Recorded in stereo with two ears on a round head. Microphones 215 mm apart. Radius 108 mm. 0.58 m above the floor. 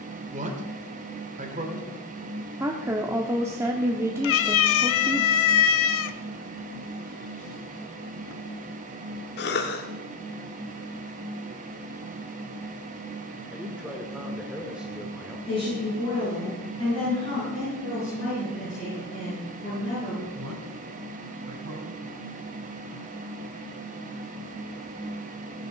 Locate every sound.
0.3 s a man speaking: 30° right (ahead or behind), 2 m
2.6 s a woman speaking: 10° right (ahead or behind), 0.8 m
4.2 s a cat meowing: 60° left (ahead or behind), 0.7 m
9.4 s a cough: 45° left (ahead or behind), 1.0 m
13.5 s a man speaking: 5° right (ahead or behind), 1.8 m
15.5 s a woman speaking: 25° left (ahead or behind), 7 m
17.5 s a woman speaking: 45° left (ahead or behind), 8 m
20.3 s a man speaking: 70° right (ahead or behind), 4 m